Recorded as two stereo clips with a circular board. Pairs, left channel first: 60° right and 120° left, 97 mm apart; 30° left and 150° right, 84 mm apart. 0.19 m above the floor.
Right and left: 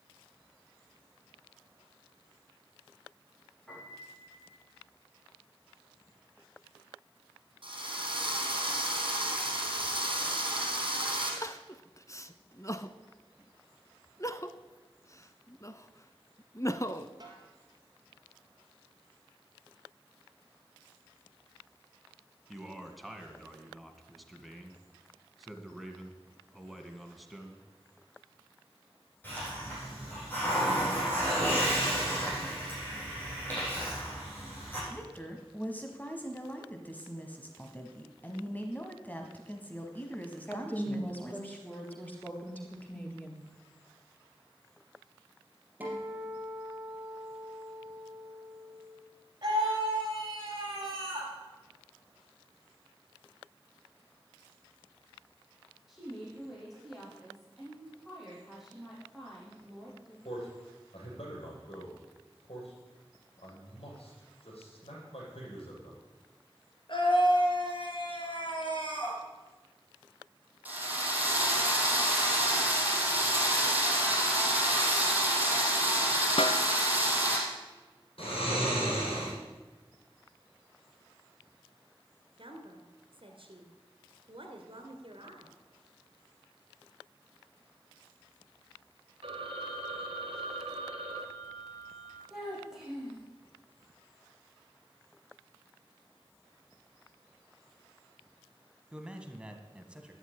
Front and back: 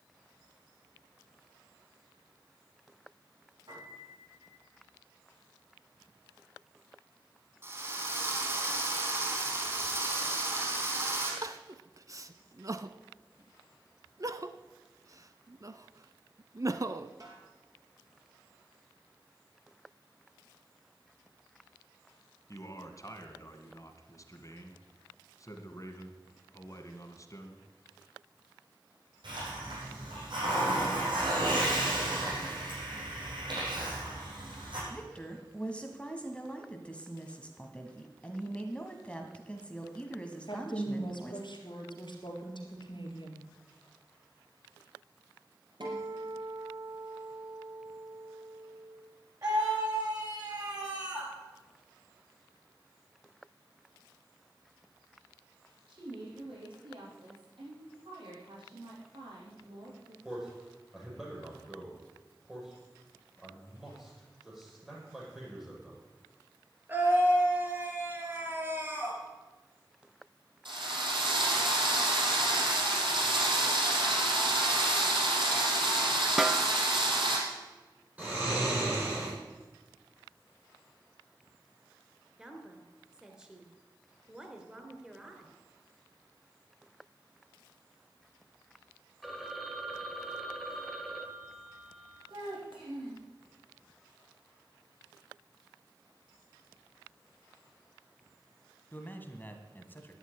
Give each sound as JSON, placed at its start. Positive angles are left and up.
{"t": 3.7, "sound": "a piano", "azimuth_deg": -140, "distance_m": 8.0}
{"t": 7.6, "sound": "a drill", "azimuth_deg": 150, "distance_m": 4.0}
{"t": 11.4, "sound": "crying", "azimuth_deg": -110, "distance_m": 0.7}
{"t": 17.2, "sound": "a snare drum", "azimuth_deg": 165, "distance_m": 3.0}
{"t": 22.5, "sound": "a man speaking", "azimuth_deg": 30, "distance_m": 1.8}
{"t": 29.2, "sound": "a hiss", "azimuth_deg": -130, "distance_m": 8.0}
{"t": 34.9, "sound": "a woman speaking", "azimuth_deg": -20, "distance_m": 1.2}
{"t": 40.5, "sound": "a woman speaking", "azimuth_deg": 15, "distance_m": 3.5}
{"t": 45.8, "sound": "a guitar", "azimuth_deg": -170, "distance_m": 4.0}
{"t": 49.4, "sound": "a scream", "azimuth_deg": 165, "distance_m": 3.5}
{"t": 55.9, "sound": "a woman speaking", "azimuth_deg": -150, "distance_m": 7.0}
{"t": 60.2, "sound": "a man speaking", "azimuth_deg": -65, "distance_m": 7.5}
{"t": 66.9, "sound": "a scream", "azimuth_deg": -85, "distance_m": 4.0}
{"t": 70.7, "sound": "a drill", "azimuth_deg": -165, "distance_m": 4.5}
{"t": 76.4, "sound": "a snare drum", "azimuth_deg": -65, "distance_m": 0.7}
{"t": 78.2, "sound": "snoring", "azimuth_deg": -80, "distance_m": 8.0}
{"t": 82.4, "sound": "a woman speaking", "azimuth_deg": 130, "distance_m": 2.5}
{"t": 89.2, "sound": "a phone ringing", "azimuth_deg": 120, "distance_m": 2.0}
{"t": 92.3, "sound": "a child speaking", "azimuth_deg": -155, "distance_m": 7.5}
{"t": 98.9, "sound": "a man speaking", "azimuth_deg": 55, "distance_m": 1.7}